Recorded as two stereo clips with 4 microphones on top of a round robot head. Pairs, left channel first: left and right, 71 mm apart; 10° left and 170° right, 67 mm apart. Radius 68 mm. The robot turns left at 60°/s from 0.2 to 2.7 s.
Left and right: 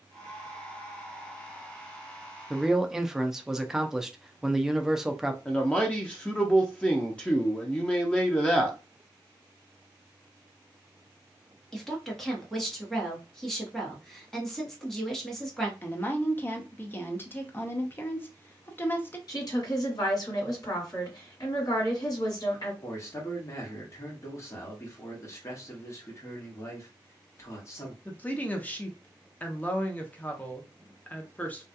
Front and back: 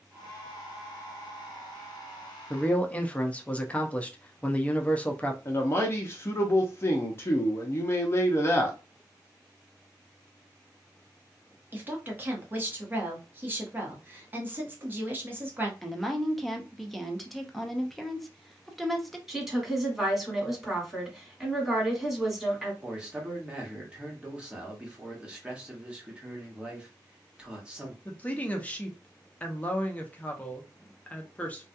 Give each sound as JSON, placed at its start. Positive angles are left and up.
{"t": 2.5, "sound": "a man speaking", "azimuth_deg": 0, "distance_m": 0.5}
{"t": 5.5, "sound": "a man speaking", "azimuth_deg": 25, "distance_m": 0.6}
{"t": 11.7, "sound": "a woman speaking", "azimuth_deg": 165, "distance_m": 1.1}
{"t": 15.8, "sound": "a woman speaking", "azimuth_deg": 95, "distance_m": 0.7}
{"t": 19.3, "sound": "a woman speaking", "azimuth_deg": 110, "distance_m": 1.7}
{"t": 22.8, "sound": "a man speaking", "azimuth_deg": 120, "distance_m": 1.3}
{"t": 28.1, "sound": "a woman speaking", "azimuth_deg": 50, "distance_m": 0.8}